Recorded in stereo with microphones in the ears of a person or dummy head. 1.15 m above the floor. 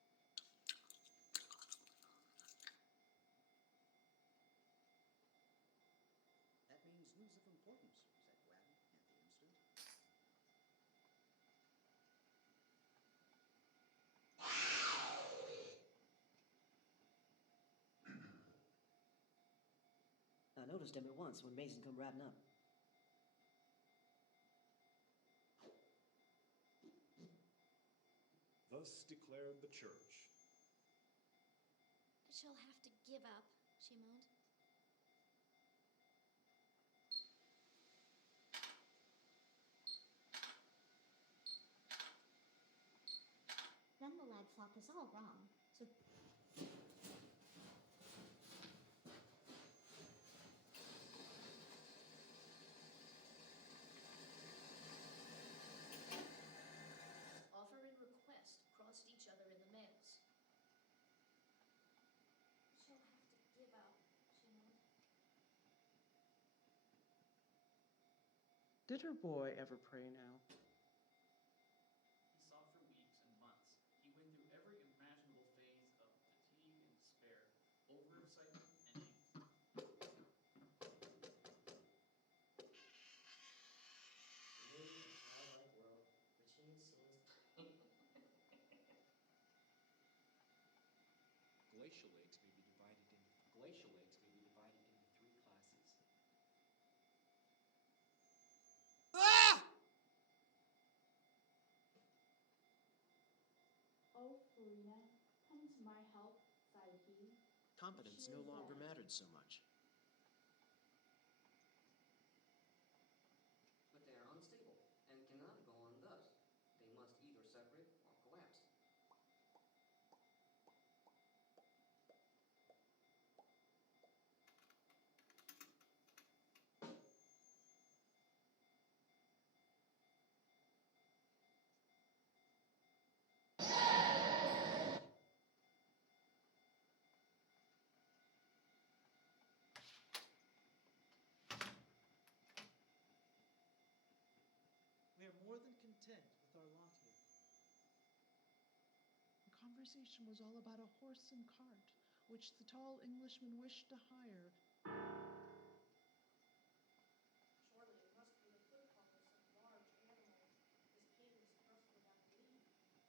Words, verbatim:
That means news of importance, said Webb at the instant. I noticed him at once when Mason come riding up. Thus declared the church. I shall have to give up, she moaned. Then the lad thought this all wrong, so... Offer and request crossed each other in the mails. I shall have to give up, she moaned. Did her boy ever pray now? He sought for weeks and months. He went through every imaginable phase of fatigue and despair, overexcitement and anxiety. The new childlike world, which he had seen. Glacial lakes may be divided into glacial lakes may be divided into three classes. Ah! Oh, Farina, come to my help, sighed he. Competence no longer mattered so much. But they are unstable and cannot go on thus. They must either separate or collapse. We are more than content with our lot here. The conversation was all about a horse and cart, which the tall Englishman wished to hire. Surely it must be the footfall of some large animal. This pig is perfectly without leave.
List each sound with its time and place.
0.4 s chewing: 45° left (ahead or behind), 0.8 m
6.7 s a man speaking: 50° right (ahead or behind), 1.3 m
9.8 s a dropped coin: 45° right (ahead or behind), 0.8 m
14.4 s a scream: 70° right (ahead or behind), 8 m
18.0 s throat clearing: 80° right, 6 m
20.6 s a man speaking: 30° left (ahead or behind), 0.8 m
25.6 s tape being pulled: 65° right (ahead or behind), 4 m
28.7 s a man speaking: 45° right (ahead or behind), 1.2 m
32.2 s a woman speaking: 65° right (ahead or behind), 0.8 m
37.1 s a camera shutter: 50° right (ahead or behind), 1.8 m
44.0 s a woman speaking: 35° right (ahead or behind), 0.9 m
46.0 s running footsteps: 55° right (ahead or behind), 2 m; by 51.7 s 10° right (ahead or behind), 6.5 m
50.7 s boiling: 30° left (ahead or behind), 3.5 m
57.5 s a woman speaking: 60° right (ahead or behind), 3 m
62.7 s a woman speaking: 15° left (ahead or behind), 4.5 m
68.9 s a woman speaking: 20° left (ahead or behind), 0.5 m
70.5 s a drawer: 35° right (ahead or behind), 1.6 m
72.3 s a man speaking: 65° right (ahead or behind), 4.5 m
78.1 s running footsteps: 25° left (ahead or behind), 6 m
79.8 s knocking: 10° right (ahead or behind), 2 m
82.7 s cutlery clinking: 5° left (ahead or behind), 0.9 m
84.6 s a man speaking: 85° right, 3.5 m
87.3 s laughter: 65° right (ahead or behind), 7 m
91.7 s a man speaking: 65° right (ahead or behind), 1.4 m
93.5 s a man speaking: 5° right (ahead or behind), 3 m
99.1 s a scream: 70° right (ahead or behind), 0.7 m
102.0 s a snare drum: 75° right (ahead or behind), 3.5 m
104.1 s a woman speaking: 20° left (ahead or behind), 2.5 m
107.8 s a man speaking: 20° left (ahead or behind), 0.6 m
113.9 s a man speaking: 5° left (ahead or behind), 3.5 m
119.1 s a pop: 25° right (ahead or behind), 0.7 m
124.5 s typing on a keyboard: 50° left (ahead or behind), 1.2 m
126.8 s a snare drum: 15° left (ahead or behind), 3.5 m
133.6 s a shout: 25° right (ahead or behind), 0.5 m
139.8 s a door slam: centre (ahead or behind), 0.5 m
145.2 s a man speaking: 60° right (ahead or behind), 1.5 m
149.5 s a woman speaking: 5° right (ahead or behind), 0.8 m
154.8 s a piano: 70° right (ahead or behind), 2.5 m
157.6 s a woman speaking: 20° right (ahead or behind), 7 m